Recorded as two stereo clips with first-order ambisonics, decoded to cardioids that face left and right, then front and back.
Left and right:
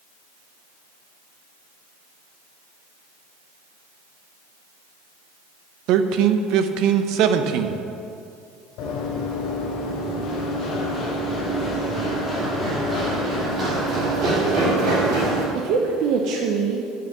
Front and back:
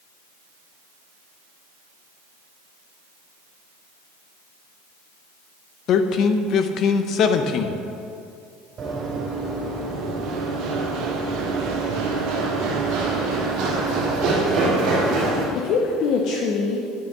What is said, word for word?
thirteen, fifteen, seventeen.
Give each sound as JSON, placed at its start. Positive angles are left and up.
{"t": 5.9, "sound": "a man speaking", "azimuth_deg": -50, "distance_m": 0.8}
{"t": 8.8, "sound": "running footsteps", "azimuth_deg": 120, "distance_m": 3.0}
{"t": 15.6, "sound": "a woman speaking", "azimuth_deg": -50, "distance_m": 0.8}